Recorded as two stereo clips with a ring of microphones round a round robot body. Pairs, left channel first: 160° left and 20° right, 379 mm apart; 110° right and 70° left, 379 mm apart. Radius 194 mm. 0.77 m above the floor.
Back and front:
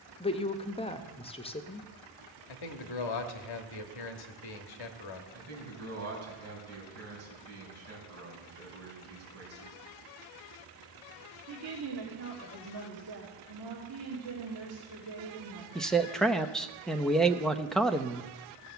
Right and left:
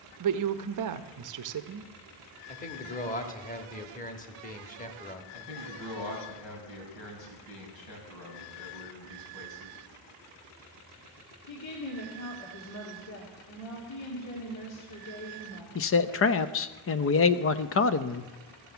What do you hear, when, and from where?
0.2 s a woman speaking: 85° left, 0.8 m
2.5 s a man speaking: straight behind, 1.4 m
5.3 s a man speaking: 85° right, 4.5 m
11.5 s a woman speaking: 70° right, 2.5 m
15.8 s a man speaking: 115° right, 0.6 m